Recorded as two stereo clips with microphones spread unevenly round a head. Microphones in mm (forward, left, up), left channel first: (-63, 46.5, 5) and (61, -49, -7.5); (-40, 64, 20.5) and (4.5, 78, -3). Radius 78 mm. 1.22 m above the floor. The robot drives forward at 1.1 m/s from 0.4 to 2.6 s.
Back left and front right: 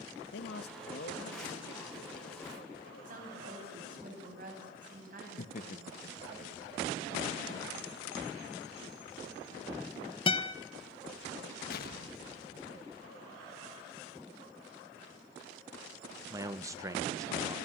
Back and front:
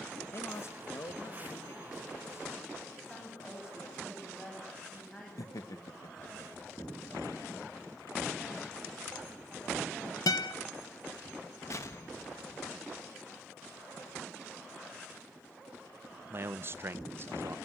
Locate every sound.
0.3 s a man speaking: 165° left, 0.7 m; by 4.0 s 175° left, 3 m
3.0 s a woman speaking: 75° right, 9.5 m
5.4 s laughter: 175° right, 1.1 m
10.3 s a guitar: 155° right, 0.9 m
11.7 s an explosion: 175° left, 1.8 m
16.3 s a man speaking: 30° left, 1.0 m